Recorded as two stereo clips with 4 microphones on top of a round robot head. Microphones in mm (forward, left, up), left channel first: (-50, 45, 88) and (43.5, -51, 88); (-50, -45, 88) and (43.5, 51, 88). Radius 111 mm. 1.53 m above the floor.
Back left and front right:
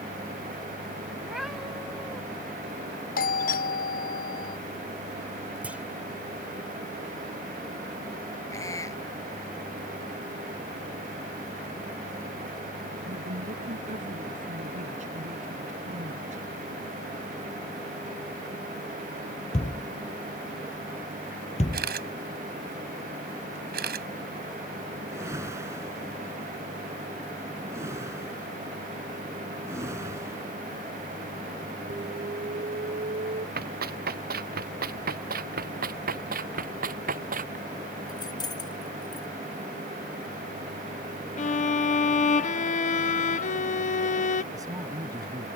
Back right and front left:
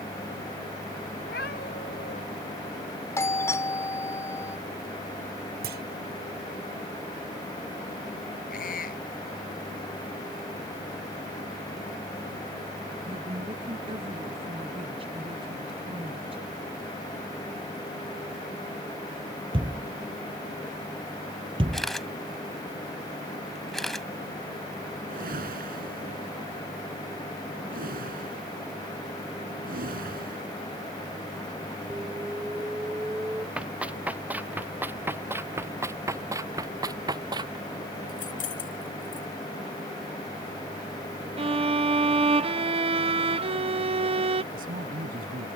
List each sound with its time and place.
1.2 s a cat meowing: 135° right
3.2 s a doorbell: 155° left
5.6 s a clunk: 35° left
8.5 s a squeak: 155° right
13.1 s a woman speaking: 10° right
19.5 s a thud: 95° left
21.7 s a camera shutter: 45° right
25.1 s a whoosh: 25° left
31.9 s an alarm: 35° right
33.6 s running footsteps: 35° right; by 37.6 s 15° right
38.1 s keys jangling: 165° right
41.4 s a violin: 95° left
44.5 s a man speaking: 20° left